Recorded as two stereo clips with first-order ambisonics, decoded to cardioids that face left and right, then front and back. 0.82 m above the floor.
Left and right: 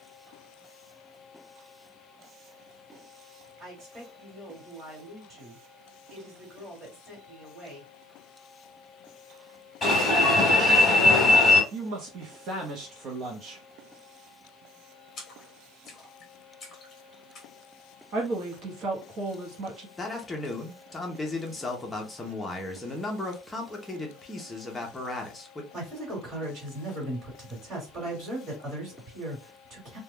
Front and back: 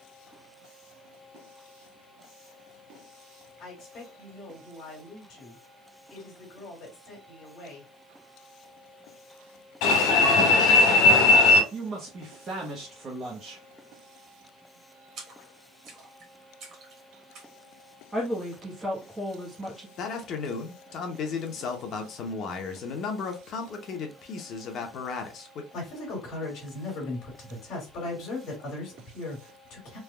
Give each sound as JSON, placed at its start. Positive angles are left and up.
{"t": 3.6, "sound": "a woman speaking", "azimuth_deg": -35, "distance_m": 1.7}
{"t": 9.8, "sound": "an alarm", "azimuth_deg": 10, "distance_m": 1.4}
{"t": 11.7, "sound": "a man speaking", "azimuth_deg": -125, "distance_m": 0.6}
{"t": 15.2, "sound": "a splash", "azimuth_deg": 155, "distance_m": 1.0}
{"t": 18.1, "sound": "a woman speaking", "azimuth_deg": -110, "distance_m": 0.9}
{"t": 20.0, "sound": "a man speaking", "azimuth_deg": 15, "distance_m": 0.6}
{"t": 25.7, "sound": "a man speaking", "azimuth_deg": -35, "distance_m": 1.6}